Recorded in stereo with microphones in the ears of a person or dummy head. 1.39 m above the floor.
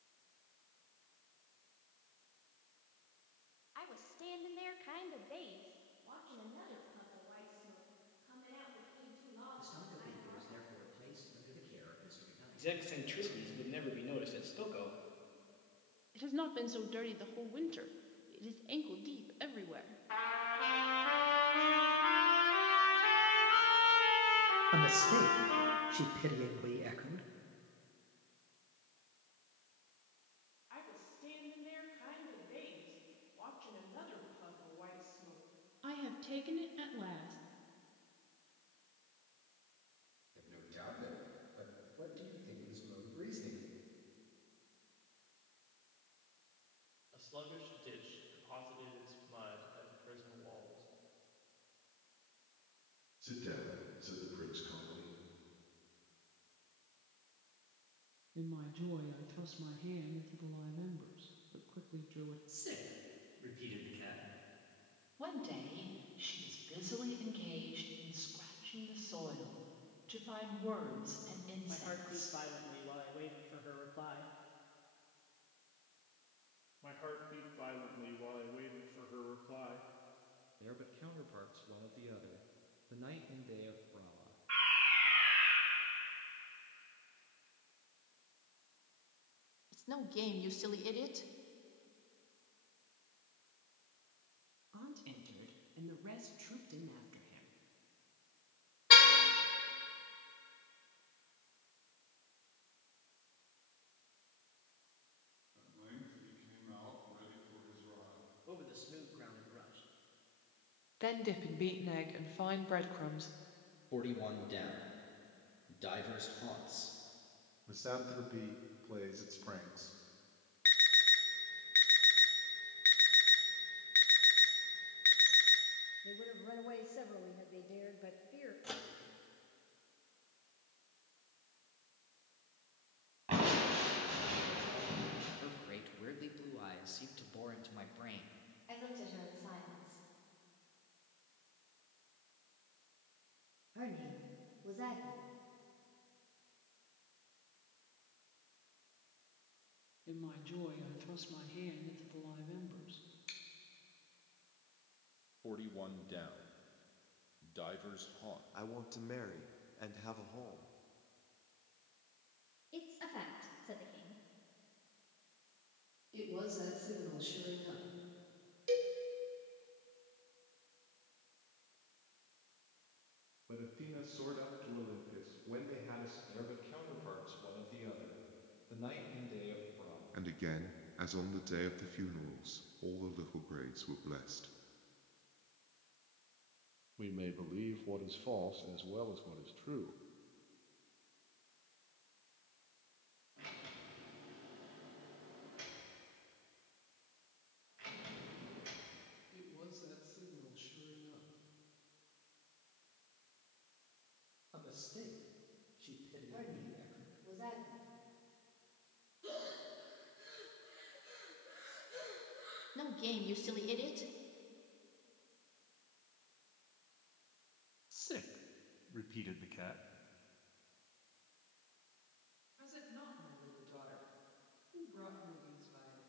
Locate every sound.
3.8 s a woman speaking: 75° left (ahead or behind), 1.4 m; by 10.6 s 65° right (ahead or behind), 5 m
9.6 s a man speaking: 70° right (ahead or behind), 6 m
12.6 s a man speaking: 50° left (ahead or behind), 2 m
16.1 s a woman speaking: 10° right (ahead or behind), 1.0 m
20.1 s a trumpet: 55° left (ahead or behind), 3 m
24.7 s a man speaking: 50° right (ahead or behind), 0.8 m
30.7 s a woman speaking: 40° left (ahead or behind), 3 m
35.8 s a woman speaking: 35° right (ahead or behind), 1.0 m
40.4 s a man speaking: 90° right, 6 m
47.1 s a man speaking: 30° right (ahead or behind), 4.5 m
53.2 s a man speaking: 60° right (ahead or behind), 6.5 m
58.4 s a woman speaking: 70° right (ahead or behind), 0.7 m
62.5 s a man speaking: 85° right, 4 m
65.2 s a woman speaking: 10° right (ahead or behind), 4.5 m
71.7 s a man speaking: 35° left (ahead or behind), 1.2 m
76.8 s a man speaking: 20° left (ahead or behind), 1.9 m
80.6 s a man speaking: 70° right (ahead or behind), 0.7 m
84.5 s a fire alarm: 75° right (ahead or behind), 4.5 m
89.7 s a woman speaking: 80° left, 0.9 m
94.7 s a woman speaking: 75° right (ahead or behind), 1.0 m
98.9 s a car horn: 55° left (ahead or behind), 2.5 m
105.5 s a man speaking: 50° right (ahead or behind), 3.5 m
108.5 s a man speaking: 15° right (ahead or behind), 3.5 m
111.0 s a woman speaking: 40° left (ahead or behind), 0.9 m
113.9 s a man speaking: 40° left (ahead or behind), 1.9 m
117.7 s a man speaking: 20° right (ahead or behind), 1.2 m
120.7 s an alarm: 15° left (ahead or behind), 1.1 m
126.0 s a woman speaking: 50° left (ahead or behind), 1.0 m
128.6 s a microwave: centre (ahead or behind), 1.2 m
133.3 s crushing: 35° right (ahead or behind), 2 m
135.4 s a man speaking: 60° left (ahead or behind), 1.5 m
138.7 s a woman speaking: 10° left (ahead or behind), 4.5 m
143.8 s a woman speaking: 55° right (ahead or behind), 2.0 m
150.1 s a woman speaking: 45° left (ahead or behind), 2 m
153.3 s chewing: 45° left (ahead or behind), 1.2 m
155.4 s a man speaking: 20° left (ahead or behind), 0.9 m
158.5 s a man speaking: 20° left (ahead or behind), 0.7 m
162.7 s a woman speaking: 20° left (ahead or behind), 1.7 m
166.1 s a woman speaking: 25° right (ahead or behind), 4 m
168.7 s a cowbell: 60° right (ahead or behind), 1.9 m
173.5 s a man speaking: 80° right, 1.2 m
176.3 s a man speaking: 25° left (ahead or behind), 2 m
180.1 s a man speaking: 70° right (ahead or behind), 0.5 m
187.0 s a man speaking: 30° right (ahead or behind), 0.5 m
193.4 s a sliding door: 60° right (ahead or behind), 2 m
199.3 s a woman speaking: 25° left (ahead or behind), 2.5 m
204.5 s a man speaking: 25° right (ahead or behind), 2 m
206.3 s a woman speaking: 25° right (ahead or behind), 3 m
209.2 s breathing: 15° right (ahead or behind), 4 m
212.8 s a woman speaking: 40° left (ahead or behind), 1.5 m
217.9 s a man speaking: 15° left (ahead or behind), 0.7 m
222.6 s a woman speaking: 80° right, 5 m